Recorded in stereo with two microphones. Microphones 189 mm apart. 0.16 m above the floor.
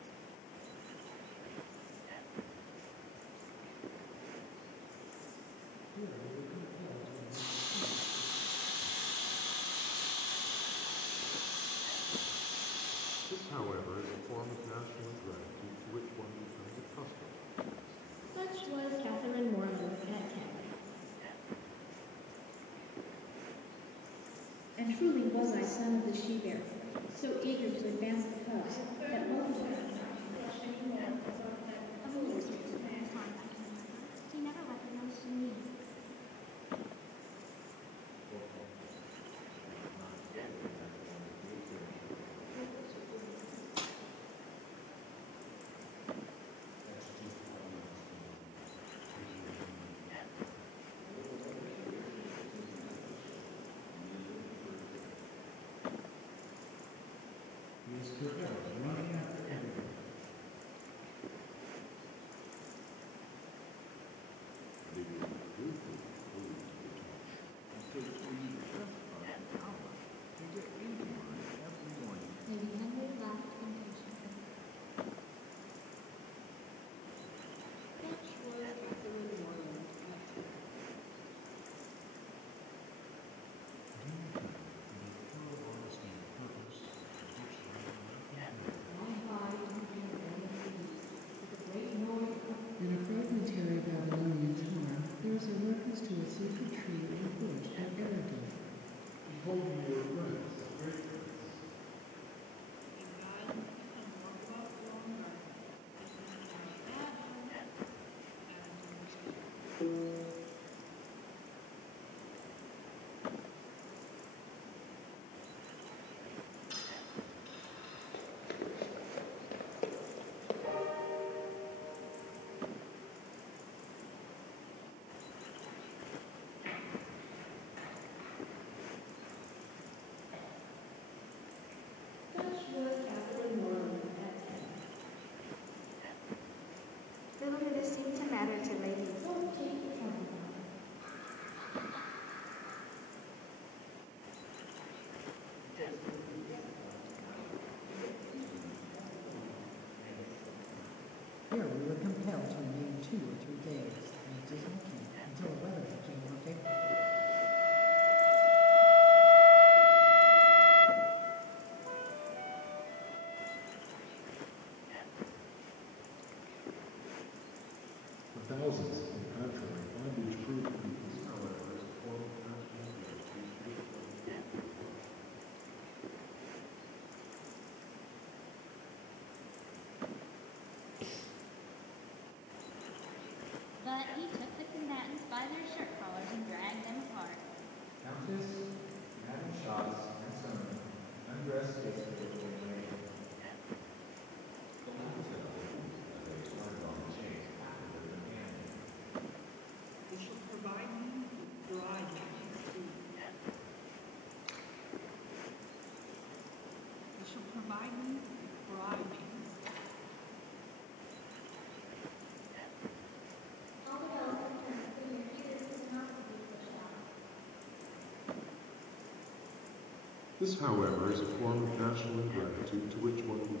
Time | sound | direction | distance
6.0 | a man speaking | 70° left (ahead or behind) | 3 m
7.3 | a camera shutter | 60° right (ahead or behind) | 3 m
13.3 | a man speaking | 15° left (ahead or behind) | 1.1 m
18.4 | a woman speaking | 25° right (ahead or behind) | 2 m
24.8 | a woman speaking | 50° left (ahead or behind) | 2.5 m
28.6 | a woman speaking | 65° right (ahead or behind) | 4 m
32.0 | a woman speaking | 10° left (ahead or behind) | 1.3 m
38.3 | a man speaking | 5° left (ahead or behind) | 2.5 m
42.4 | a woman speaking | 35° left (ahead or behind) | 4 m
43.8 | cutlery clinking | 30° right (ahead or behind) | 0.7 m
46.9 | a man speaking | 35° left (ahead or behind) | 6 m
51.0 | a man speaking | 10° right (ahead or behind) | 6.5 m
57.9 | a man speaking | 65° left (ahead or behind) | 2.5 m
64.8 | a man speaking | 45° left (ahead or behind) | 1.7 m
67.7 | a man speaking | 10° right (ahead or behind) | 1.2 m
72.5 | a woman speaking | 25° right (ahead or behind) | 2 m
78.0 | a woman speaking | 35° left (ahead or behind) | 1.2 m
83.9 | a man speaking | 35° left (ahead or behind) | 1.6 m
88.9 | a woman speaking | 10° left (ahead or behind) | 3.5 m
92.8 | a woman speaking | 55° right (ahead or behind) | 3 m
99.2 | a man speaking | 5° left (ahead or behind) | 3 m
103.0 | a woman speaking | 40° left (ahead or behind) | 1.4 m
109.8 | a piano | 40° left (ahead or behind) | 0.6 m
116.7 | a dropped coin | 15° left (ahead or behind) | 7 m
118.1 | running footsteps | 70° left (ahead or behind) | 1.9 m
120.6 | a piano | 65° right (ahead or behind) | 3 m
126.7 | typing on a keyboard | 55° right (ahead or behind) | 6.5 m
132.3 | a woman speaking | 70° right (ahead or behind) | 4.5 m
137.4 | a woman speaking | 15° left (ahead or behind) | 1.1 m
139.2 | a woman speaking | 15° right (ahead or behind) | 6.5 m
141.0 | laughter | 5° left (ahead or behind) | 5 m
145.6 | a man speaking | 55° left (ahead or behind) | 4.5 m
151.5 | a man speaking | centre (ahead or behind) | 1.2 m
156.7 | a flute | 45° right (ahead or behind) | 0.7 m
161.8 | a flute | 40° right (ahead or behind) | 0.5 m
168.3 | a man speaking | 10° right (ahead or behind) | 2.5 m
171.0 | a man speaking | 25° right (ahead or behind) | 1.7 m
174.3 | knocking | 65° right (ahead or behind) | 2.5 m
181.0 | breathing | 40° right (ahead or behind) | 1.1 m
183.8 | a woman speaking | 25° right (ahead or behind) | 1.1 m
188.0 | a man speaking | 35° right (ahead or behind) | 6 m
194.9 | a man speaking | 65° right (ahead or behind) | 4.5 m
200.1 | a woman speaking | 40° right (ahead or behind) | 1.5 m
204.5 | a finger snap | 35° left (ahead or behind) | 1.4 m
207.2 | a woman speaking | 30° right (ahead or behind) | 1.2 m
209.7 | dishes clattering | 40° right (ahead or behind) | 1.5 m
213.8 | a woman speaking | 55° left (ahead or behind) | 4.5 m
220.4 | a man speaking | 25° right (ahead or behind) | 1.3 m